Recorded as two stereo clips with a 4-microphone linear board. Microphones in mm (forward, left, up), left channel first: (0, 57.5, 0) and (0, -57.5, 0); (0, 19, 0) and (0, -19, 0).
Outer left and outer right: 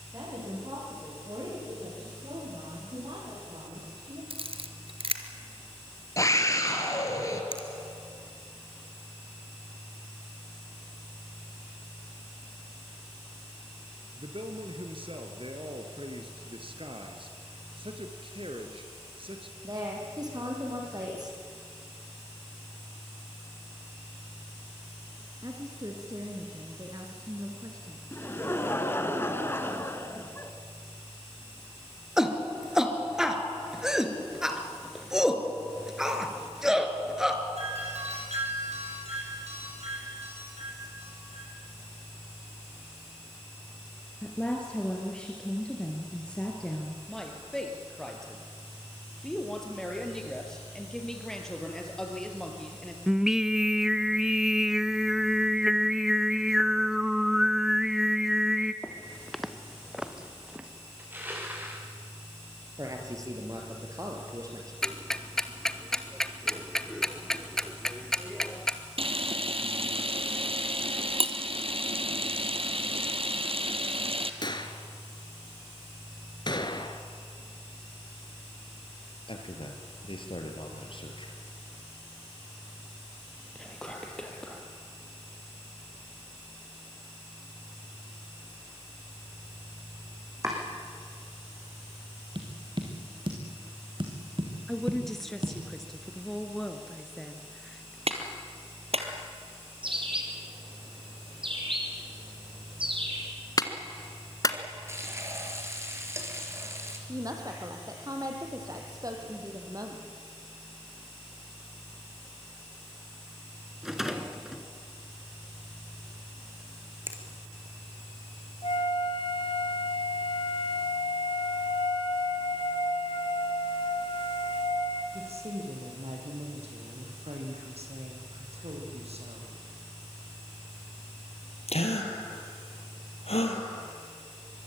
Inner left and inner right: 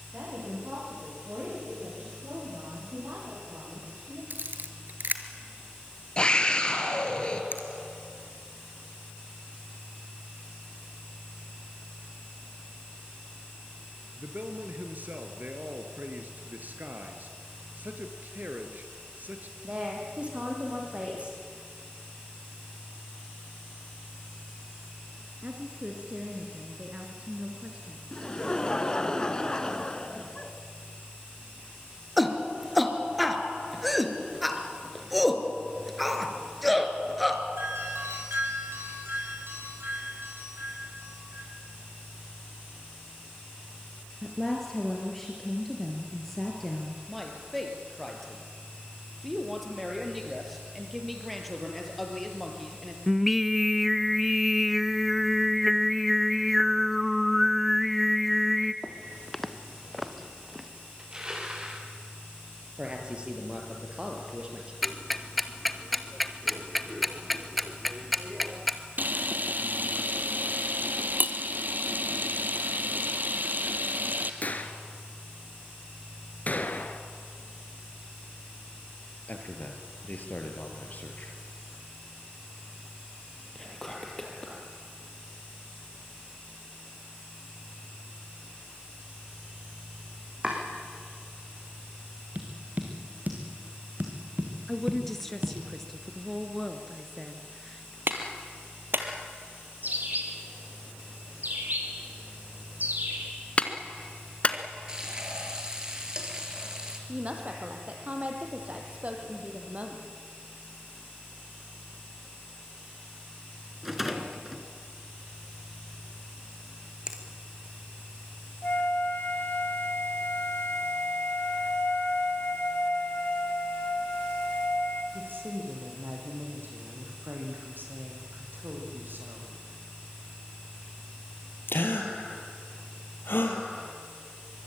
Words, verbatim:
That is impossible, for it is a Pokemon to not have come. The bellman himself, they all praised the skies. Such a carriage, such... There, he's gone to one place. As he stood staring at him, they asked him no question. At last, however, she came to them and sat down. My faith, cried Tim. Do you want to marry a negress and give me grandchildren as ugly as monkeys and as... Perhaps you see the mark of the collar to which my... After that, they started on their search. Danny Crockett, Danny Crockett. I wouldn't distress you, Crystal, for the whole world, I said. You must recollect that Comrade Bickersdyke spoke in heat of the moment. It's singular magnanimity and refrain from saying, I told you so.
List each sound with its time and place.
0.1 s a woman speaking: 30° right (ahead or behind), 8 m; by 4.2 s 55° right (ahead or behind), 11.5 m
4.3 s a camera shutter: 55° right (ahead or behind), 1.7 m
6.2 s a scream: 30° left (ahead or behind), 2 m
7.5 s a finger snap: 55° left (ahead or behind), 2 m
14.2 s a man speaking: 55° right (ahead or behind), 2.5 m
19.6 s a woman speaking: 35° right (ahead or behind), 5 m
25.4 s a woman speaking: 35° right (ahead or behind), 2 m
28.1 s laughter: 20° left (ahead or behind), 1.5 m
32.2 s a shout: 5° right (ahead or behind), 2.5 m
37.6 s a doorbell: 75° right (ahead or behind), 5.5 m
44.2 s a woman speaking: 10° left (ahead or behind), 2.5 m
47.1 s a man speaking: 5° left (ahead or behind), 3.5 m
53.1 s singing: 5° right (ahead or behind), 0.5 m
58.8 s footsteps: 15° left (ahead or behind), 0.7 m; by 60.7 s 10° right (ahead or behind), 2.5 m
61.0 s crushing: 15° right (ahead or behind), 4.5 m
62.8 s a man speaking: 30° right (ahead or behind), 3.5 m
64.8 s ticking: 5° left (ahead or behind), 1.2 m
69.0 s a camera shutter: 55° right (ahead or behind), 1.3 m
74.4 s a gunshot: 40° left (ahead or behind), 1.5 m
79.3 s a man speaking: 50° left (ahead or behind), 3 m
83.5 s whispering: 5° left (ahead or behind), 3.5 m
90.4 s chopping: 30° right (ahead or behind), 6 m
92.3 s tapping: 45° right (ahead or behind), 3.5 m
94.7 s a woman speaking: 5° left (ahead or behind), 1.7 m
98.1 s a clap: 65° right (ahead or behind), 2 m
99.8 s a bird: 50° right (ahead or behind), 3 m
103.6 s a clap: 35° left (ahead or behind), 1.4 m
104.9 s frying: 25° right (ahead or behind), 3 m
107.1 s a woman speaking: 35° right (ahead or behind), 4 m
113.8 s a rattle: 5° right (ahead or behind), 1.9 m
117.1 s a finger snap: 20° right (ahead or behind), 2.5 m
118.6 s a flute: 55° left (ahead or behind), 1.8 m
125.1 s a woman speaking: 65° right (ahead or behind), 5.5 m
131.7 s a gasp: 70° left (ahead or behind), 3 m